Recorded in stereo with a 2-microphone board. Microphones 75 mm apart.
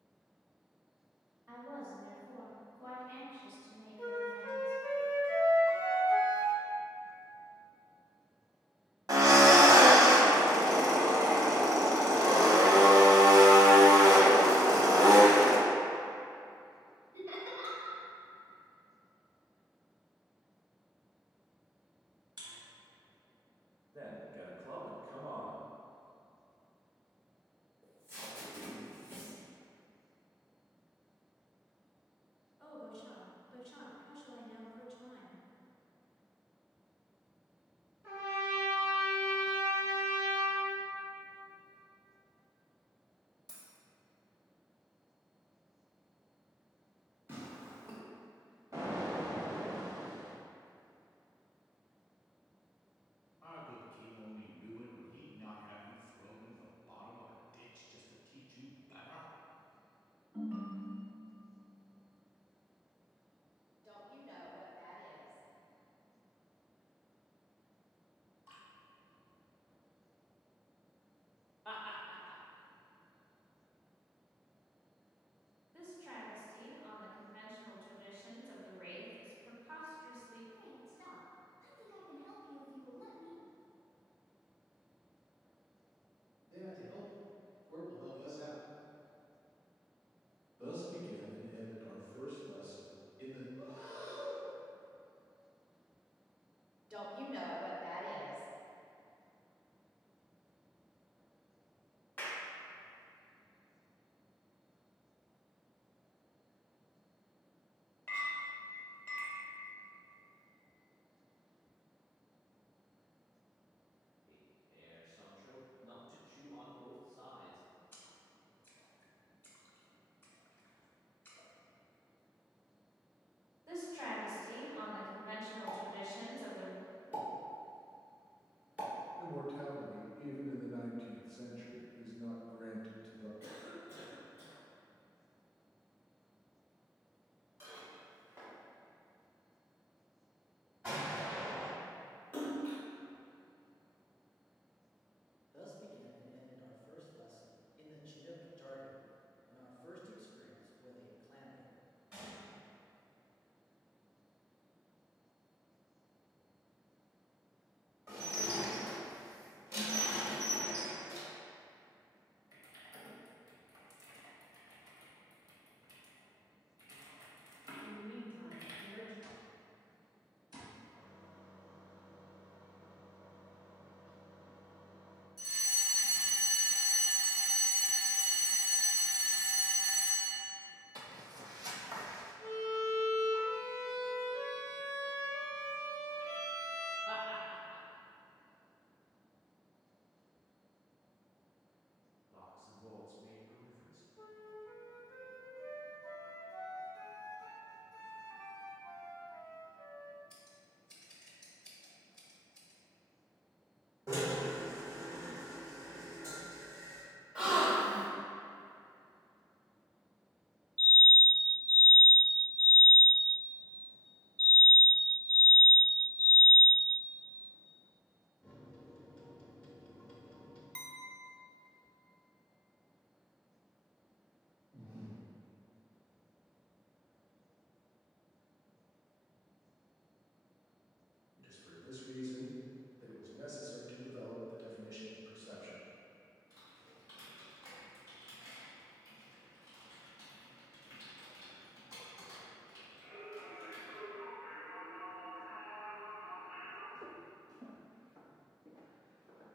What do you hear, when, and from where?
1.5 s a woman speaking: 35° right (ahead or behind), 1.4 m
4.0 s a flute: 20° left (ahead or behind), 0.9 m
9.1 s a drill: 55° right (ahead or behind), 0.9 m
17.1 s laughter: 30° right (ahead or behind), 1.1 m
22.4 s a buzzer: 70° right (ahead or behind), 0.7 m
23.9 s a man speaking: 45° right (ahead or behind), 1.1 m
27.8 s tape being pulled: 35° right (ahead or behind), 2.0 m
32.6 s a woman speaking: 5° left (ahead or behind), 0.9 m
38.0 s a trumpet: 35° right (ahead or behind), 1.5 m
43.5 s a dropped coin: 80° right, 1.1 m
47.3 s tearing paper: 30° right (ahead or behind), 0.9 m
48.7 s an explosion: 50° right (ahead or behind), 1.2 m
53.4 s a man speaking: 15° left (ahead or behind), 1.0 m
60.3 s a ringtone: 30° right (ahead or behind), 0.8 m
63.8 s a woman speaking: 15° right (ahead or behind), 1.0 m
68.5 s dripping: 35° right (ahead or behind), 1.4 m
71.7 s laughter: centre (ahead or behind), 1.1 m
75.7 s a woman speaking: 25° right (ahead or behind), 1.0 m
80.5 s a woman speaking: 50° right (ahead or behind), 1.7 m
86.5 s a man speaking: 55° right (ahead or behind), 1.5 m
90.6 s a man speaking: 30° right (ahead or behind), 1.8 m
93.5 s breathing: 40° right (ahead or behind), 1.5 m
96.9 s a woman speaking: 10° right (ahead or behind), 0.8 m
102.2 s a clap: 20° left (ahead or behind), 0.6 m
108.1 s a clink: 20° left (ahead or behind), 1.0 m
114.3 s a man speaking: 50° right (ahead or behind), 1.4 m
117.9 s a splash: 25° left (ahead or behind), 0.9 m
123.7 s a woman speaking: 45° right (ahead or behind), 1.8 m
125.7 s a pop: 20° right (ahead or behind), 1.3 m
129.2 s a man speaking: 5° left (ahead or behind), 0.9 m
133.4 s a cough: 40° right (ahead or behind), 1.8 m
137.6 s dishes clattering: 40° right (ahead or behind), 1.6 m
140.8 s an explosion: 25° right (ahead or behind), 1.7 m
142.3 s a splash: 20° left (ahead or behind), 1.0 m
145.5 s a man speaking: 15° left (ahead or behind), 0.8 m
152.1 s a gunshot: 10° right (ahead or behind), 1.7 m
158.1 s dishes clattering: 40° right (ahead or behind), 1.1 m
162.5 s typing on a keyboard: 55° right (ahead or behind), 0.8 m
167.8 s a woman speaking: 20° right (ahead or behind), 1.7 m
169.2 s an alarm clock: 75° right (ahead or behind), 1.8 m
170.9 s a microwave: 20° right (ahead or behind), 0.7 m
175.4 s a fire alarm: 5° right (ahead or behind), 1.9 m
180.9 s footsteps: 60° right (ahead or behind), 0.6 m
182.4 s a violin: 50° right (ahead or behind), 1.4 m
187.1 s laughter: centre (ahead or behind), 1.6 m
192.3 s a man speaking: 45° right (ahead or behind), 1.8 m
194.2 s a flute: 50° left (ahead or behind), 0.6 m
200.3 s scissors: 10° left (ahead or behind), 0.7 m
204.1 s a drill: 45° right (ahead or behind), 1.4 m
207.3 s a gasp: 15° right (ahead or behind), 0.9 m
210.8 s a fire alarm: 10° left (ahead or behind), 1.9 m
218.4 s a microwave: 15° left (ahead or behind), 0.6 m
220.8 s a clink: 10° left (ahead or behind), 0.5 m
224.7 s breathing: 25° right (ahead or behind), 1.1 m
231.4 s a man speaking: 50° right (ahead or behind), 1.7 m
236.5 s typing on a keyboard: 50° right (ahead or behind), 1.9 m
243.0 s singing: 20° right (ahead or behind), 1.6 m
246.9 s footsteps: 65° right (ahead or behind), 1.1 m; by 249.4 s 50° right (ahead or behind), 2.5 m